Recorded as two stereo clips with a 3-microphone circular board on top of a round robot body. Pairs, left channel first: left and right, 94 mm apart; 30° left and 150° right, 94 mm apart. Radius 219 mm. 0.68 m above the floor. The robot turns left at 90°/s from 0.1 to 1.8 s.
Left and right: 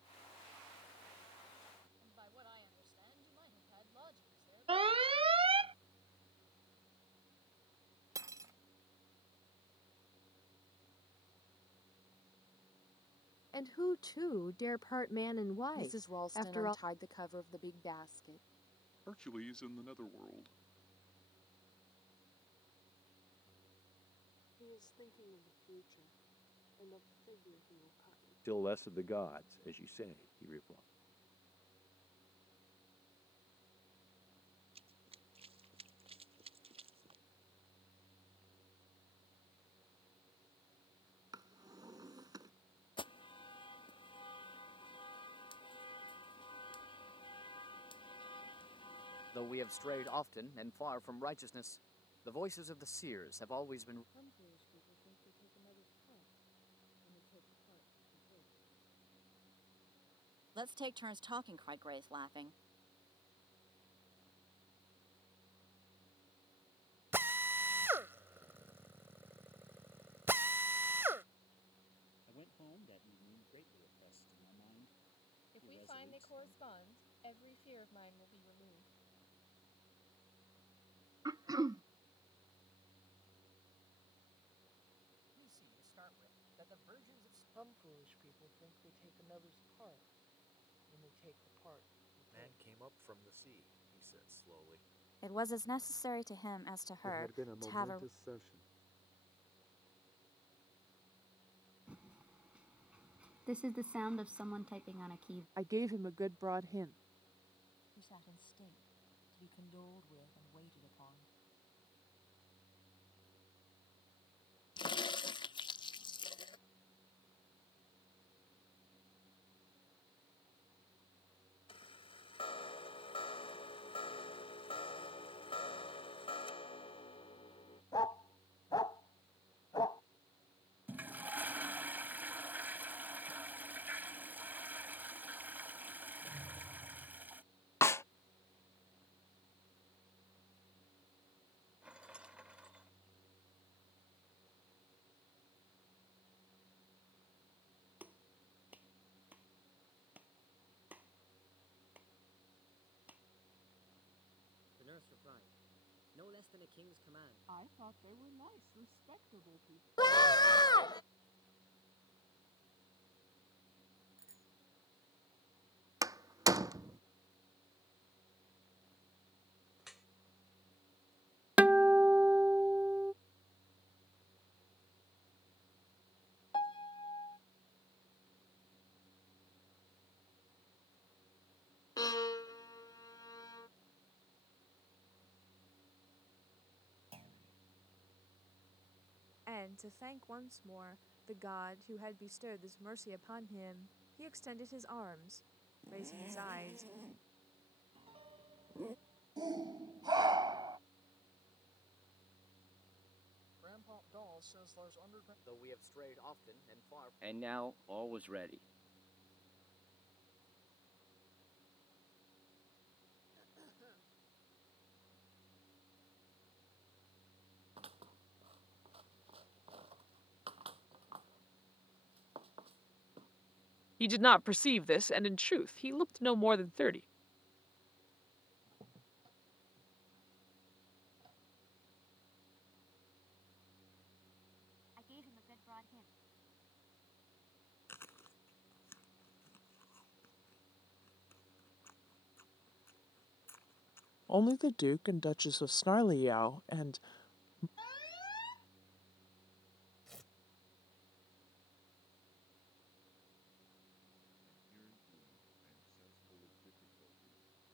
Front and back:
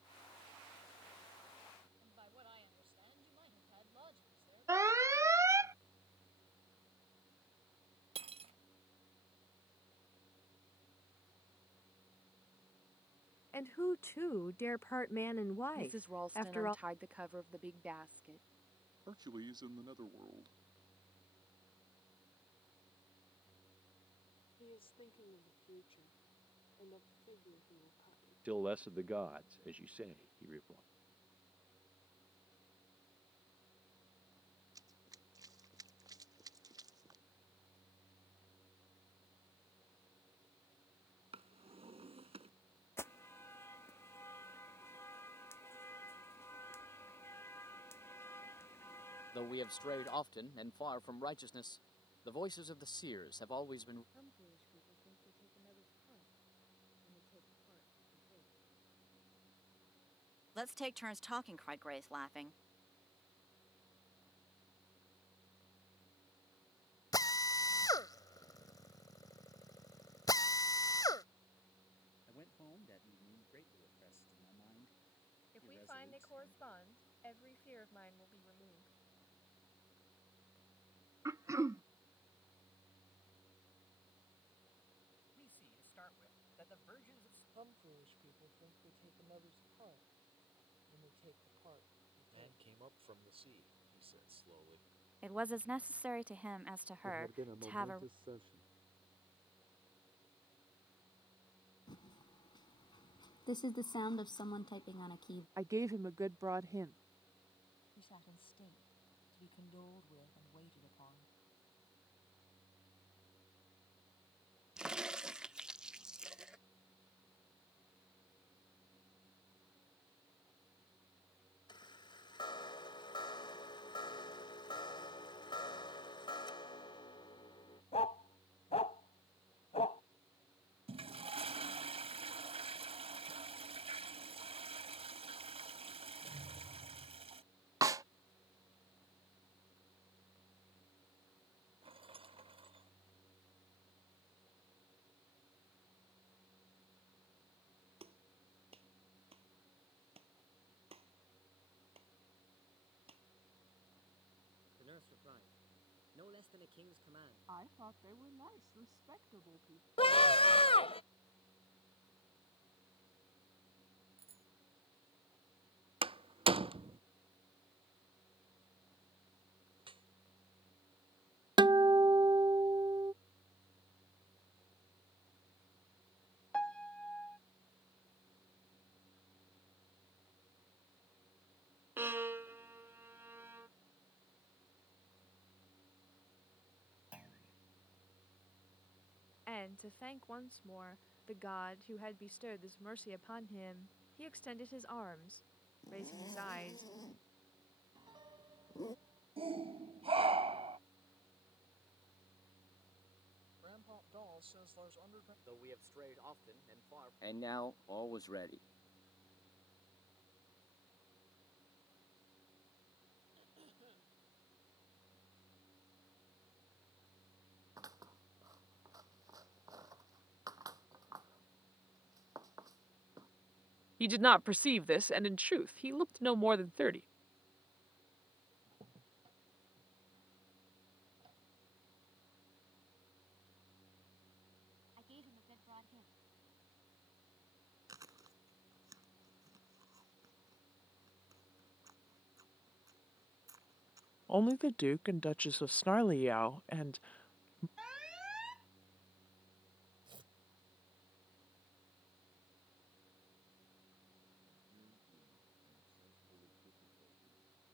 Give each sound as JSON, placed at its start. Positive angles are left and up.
{"t": 2.0, "sound": "a woman speaking", "azimuth_deg": -130}
{"t": 4.7, "sound": "an alarm", "azimuth_deg": -90}
{"t": 8.2, "sound": "cutlery clinking", "azimuth_deg": -150}
{"t": 13.5, "sound": "a woman speaking", "azimuth_deg": 80}
{"t": 15.8, "sound": "a woman speaking", "azimuth_deg": 135}
{"t": 19.1, "sound": "a man speaking", "azimuth_deg": 170}
{"t": 24.6, "sound": "a woman speaking", "azimuth_deg": 45}
{"t": 28.4, "sound": "a man speaking", "azimuth_deg": 140}
{"t": 34.8, "sound": "running footsteps", "azimuth_deg": -100}
{"t": 41.3, "sound": "a drawer", "azimuth_deg": -140}
{"t": 43.0, "sound": "an alarm", "azimuth_deg": 90}
{"t": 49.3, "sound": "a man speaking", "azimuth_deg": 45}
{"t": 54.1, "sound": "a woman speaking", "azimuth_deg": 120}
{"t": 60.5, "sound": "a woman speaking", "azimuth_deg": -65}
{"t": 67.1, "sound": "a drill", "azimuth_deg": -25}
{"t": 72.3, "sound": "a man speaking", "azimuth_deg": 95}
{"t": 75.5, "sound": "a woman speaking", "azimuth_deg": 100}
{"t": 81.2, "sound": "throat clearing", "azimuth_deg": -110}
{"t": 85.3, "sound": "a man speaking", "azimuth_deg": -40}
{"t": 87.5, "sound": "a woman speaking", "azimuth_deg": -170}
{"t": 92.3, "sound": "a man speaking", "azimuth_deg": -155}
{"t": 95.2, "sound": "a woman speaking", "azimuth_deg": 135}
{"t": 97.0, "sound": "a man speaking", "azimuth_deg": -175}
{"t": 101.9, "sound": "typing on a keyboard", "azimuth_deg": -10}
{"t": 105.6, "sound": "a woman speaking", "azimuth_deg": -120}
{"t": 108.0, "sound": "a woman speaking", "azimuth_deg": 55}
{"t": 114.8, "sound": "a crack", "azimuth_deg": 125}
{"t": 121.7, "sound": "a chime", "azimuth_deg": 70}
{"t": 127.9, "sound": "a dog barking", "azimuth_deg": 40}
{"t": 130.9, "sound": "a toilet flushing", "azimuth_deg": -160}
{"t": 137.8, "sound": "a snare drum", "azimuth_deg": 155}
{"t": 141.8, "sound": "a rattle", "azimuth_deg": -170}
{"t": 148.0, "sound": "a clap", "azimuth_deg": -165}
{"t": 154.8, "sound": "a man speaking", "azimuth_deg": -125}
{"t": 157.5, "sound": "a woman speaking", "azimuth_deg": -100}
{"t": 160.0, "sound": "a scream", "azimuth_deg": 45}
{"t": 164.2, "sound": "a bicycle bell", "azimuth_deg": -150}
{"t": 166.0, "sound": "a door slam", "azimuth_deg": -140}
{"t": 169.8, "sound": "dripping", "azimuth_deg": 180}
{"t": 171.6, "sound": "a guitar", "azimuth_deg": -160}
{"t": 176.5, "sound": "a piano", "azimuth_deg": 105}
{"t": 182.0, "sound": "a violin", "azimuth_deg": 140}
{"t": 187.1, "sound": "a clunk", "azimuth_deg": -75}
{"t": 189.5, "sound": "a woman speaking", "azimuth_deg": -45}
{"t": 195.8, "sound": "a zipper", "azimuth_deg": -20}
{"t": 197.9, "sound": "a piano", "azimuth_deg": -110}
{"t": 199.4, "sound": "a shout", "azimuth_deg": -135}
{"t": 203.6, "sound": "a woman speaking", "azimuth_deg": -130}
{"t": 205.4, "sound": "a man speaking", "azimuth_deg": 150}
{"t": 207.2, "sound": "a man speaking", "azimuth_deg": -15}
{"t": 213.3, "sound": "throat clearing", "azimuth_deg": -145}
{"t": 217.8, "sound": "scissors", "azimuth_deg": -100}
{"t": 224.0, "sound": "a woman speaking", "azimuth_deg": 155}
{"t": 228.7, "sound": "a crack", "azimuth_deg": -125}
{"t": 235.0, "sound": "a woman speaking", "azimuth_deg": -160}
{"t": 237.9, "sound": "chewing", "azimuth_deg": 155}
{"t": 244.3, "sound": "a woman speaking", "azimuth_deg": 100}
{"t": 247.8, "sound": "an alarm", "azimuth_deg": 125}
{"t": 250.1, "sound": "tearing paper", "azimuth_deg": 175}
{"t": 254.4, "sound": "a man speaking", "azimuth_deg": 175}